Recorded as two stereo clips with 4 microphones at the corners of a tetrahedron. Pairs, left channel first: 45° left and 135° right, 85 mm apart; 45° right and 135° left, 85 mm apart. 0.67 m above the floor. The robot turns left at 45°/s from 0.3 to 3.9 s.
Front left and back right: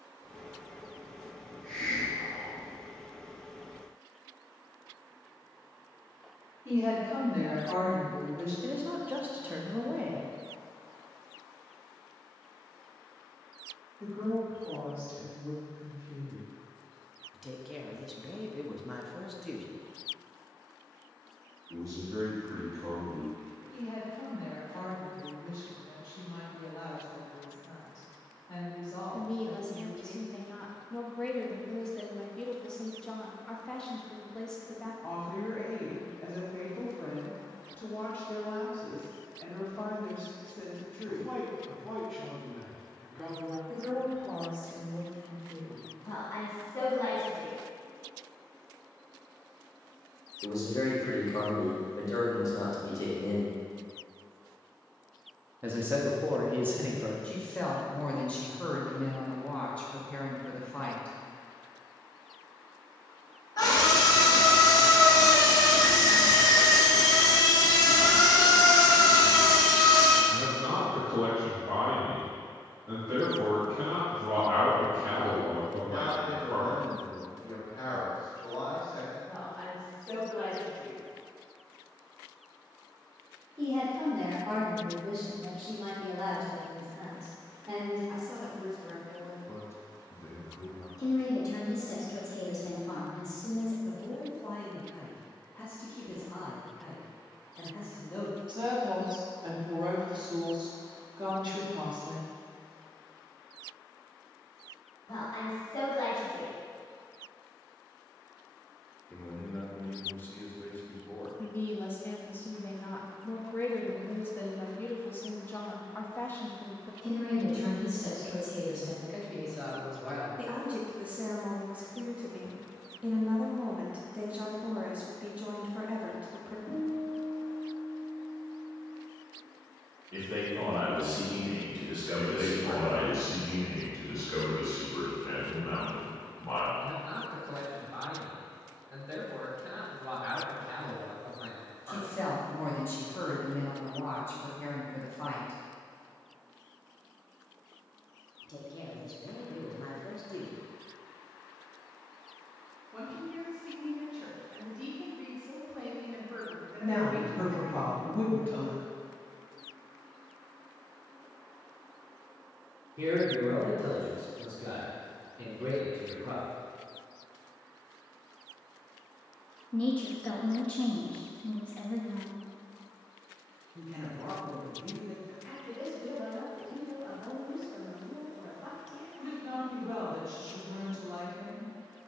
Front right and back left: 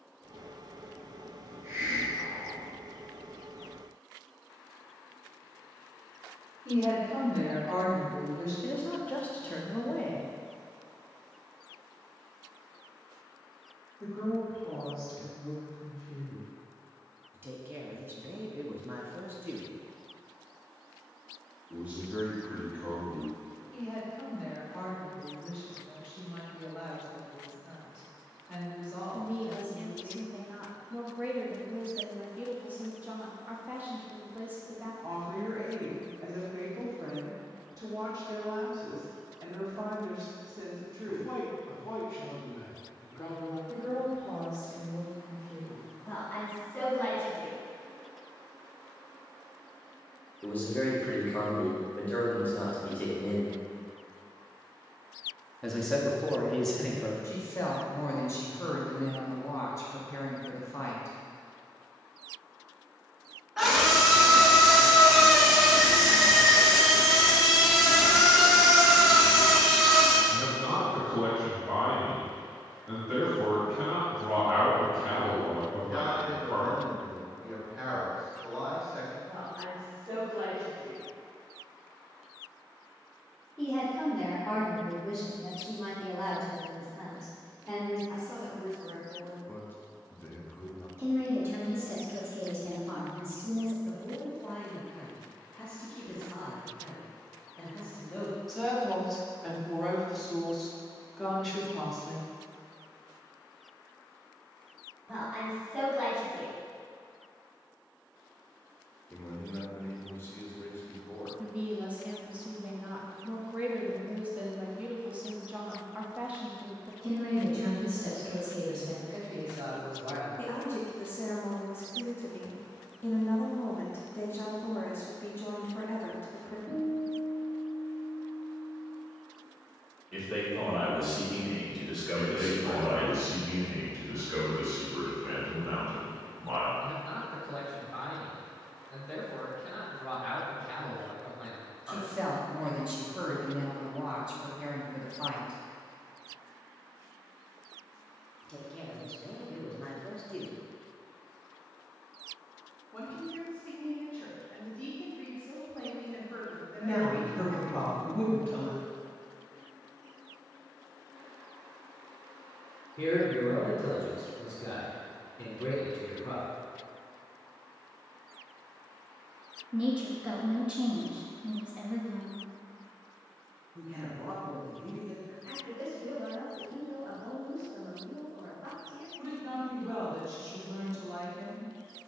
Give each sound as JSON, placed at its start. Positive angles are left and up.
{"t": 1.4, "sound": "a hiss", "azimuth_deg": 140, "distance_m": 1.3}
{"t": 6.7, "sound": "a woman speaking", "azimuth_deg": 175, "distance_m": 1.9}
{"t": 8.6, "sound": "a woman speaking", "azimuth_deg": -90, "distance_m": 0.5}
{"t": 14.0, "sound": "a woman speaking", "azimuth_deg": -90, "distance_m": 1.4}
{"t": 17.3, "sound": "a woman speaking", "azimuth_deg": 140, "distance_m": 0.5}
{"t": 21.7, "sound": "a man speaking", "azimuth_deg": -160, "distance_m": 1.2}
{"t": 23.7, "sound": "a woman speaking", "azimuth_deg": 50, "distance_m": 1.3}
{"t": 29.1, "sound": "a woman speaking", "azimuth_deg": 115, "distance_m": 0.5}
{"t": 35.0, "sound": "a woman speaking", "azimuth_deg": 110, "distance_m": 1.0}
{"t": 41.1, "sound": "a man speaking", "azimuth_deg": -55, "distance_m": 0.6}
{"t": 43.7, "sound": "a woman speaking", "azimuth_deg": 155, "distance_m": 2.0}
{"t": 46.0, "sound": "a woman speaking", "azimuth_deg": 10, "distance_m": 1.2}
{"t": 50.4, "sound": "a man speaking", "azimuth_deg": 15, "distance_m": 0.9}
{"t": 55.6, "sound": "a man speaking", "azimuth_deg": -125, "distance_m": 0.6}
{"t": 57.2, "sound": "a woman speaking", "azimuth_deg": -20, "distance_m": 0.8}
{"t": 63.6, "sound": "a scream", "azimuth_deg": 50, "distance_m": 0.9}
{"t": 70.3, "sound": "a man speaking", "azimuth_deg": -160, "distance_m": 1.4}
{"t": 75.8, "sound": "a man speaking", "azimuth_deg": 55, "distance_m": 1.4}
{"t": 79.3, "sound": "a woman speaking", "azimuth_deg": 135, "distance_m": 1.2}
{"t": 83.6, "sound": "a woman speaking", "azimuth_deg": -125, "distance_m": 1.2}
{"t": 88.1, "sound": "a woman speaking", "azimuth_deg": 140, "distance_m": 1.0}
{"t": 89.5, "sound": "a man speaking", "azimuth_deg": 5, "distance_m": 0.6}
{"t": 91.0, "sound": "a woman speaking", "azimuth_deg": 80, "distance_m": 1.0}
{"t": 93.8, "sound": "a man speaking", "azimuth_deg": 15, "distance_m": 1.2}
{"t": 98.5, "sound": "a woman speaking", "azimuth_deg": -135, "distance_m": 1.0}
{"t": 105.1, "sound": "a woman speaking", "azimuth_deg": 60, "distance_m": 1.5}
{"t": 109.1, "sound": "a man speaking", "azimuth_deg": -5, "distance_m": 0.7}
{"t": 111.4, "sound": "a woman speaking", "azimuth_deg": 80, "distance_m": 0.6}
{"t": 117.0, "sound": "a woman speaking", "azimuth_deg": 140, "distance_m": 2.0}
{"t": 119.0, "sound": "a man speaking", "azimuth_deg": 140, "distance_m": 1.0}
{"t": 120.4, "sound": "a woman speaking", "azimuth_deg": -75, "distance_m": 0.5}
{"t": 126.7, "sound": "a guitar", "azimuth_deg": 70, "distance_m": 1.5}
{"t": 130.1, "sound": "a man speaking", "azimuth_deg": -135, "distance_m": 1.8}
{"t": 132.1, "sound": "a man speaking", "azimuth_deg": 90, "distance_m": 1.5}
{"t": 136.8, "sound": "a man speaking", "azimuth_deg": -115, "distance_m": 1.3}
{"t": 141.9, "sound": "a woman speaking", "azimuth_deg": 70, "distance_m": 0.8}
{"t": 148.4, "sound": "a woman speaking", "azimuth_deg": 30, "distance_m": 0.7}
{"t": 152.9, "sound": "a woman speaking", "azimuth_deg": -75, "distance_m": 0.8}
{"t": 156.8, "sound": "a woman speaking", "azimuth_deg": 0, "distance_m": 1.2}
{"t": 163.0, "sound": "a man speaking", "azimuth_deg": -95, "distance_m": 1.6}
{"t": 169.7, "sound": "a woman speaking", "azimuth_deg": 90, "distance_m": 0.5}
{"t": 173.8, "sound": "a man speaking", "azimuth_deg": 180, "distance_m": 0.7}
{"t": 175.4, "sound": "a woman speaking", "azimuth_deg": 145, "distance_m": 1.4}
{"t": 179.2, "sound": "a woman speaking", "azimuth_deg": -175, "distance_m": 1.9}